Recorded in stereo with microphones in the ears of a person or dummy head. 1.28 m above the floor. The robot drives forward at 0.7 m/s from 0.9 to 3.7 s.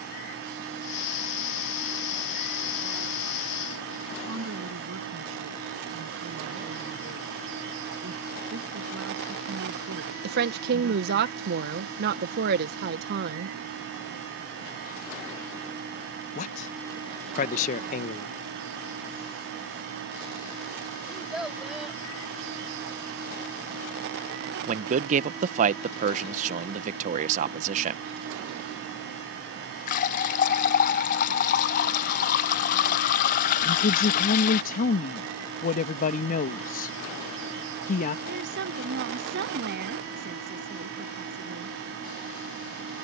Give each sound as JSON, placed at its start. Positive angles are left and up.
{"t": 4.1, "sound": "a woman speaking", "side_deg": -75}
{"t": 10.2, "sound": "a woman speaking", "side_deg": -55}
{"t": 16.4, "sound": "a man speaking", "side_deg": 45}
{"t": 21.1, "sound": "a child speaking", "side_deg": -5}
{"t": 24.7, "sound": "a man speaking", "side_deg": -40}
{"t": 29.9, "sound": "a running tap", "side_deg": 45}
{"t": 33.6, "sound": "a woman speaking", "side_deg": 45}
{"t": 38.3, "sound": "a woman speaking", "side_deg": -60}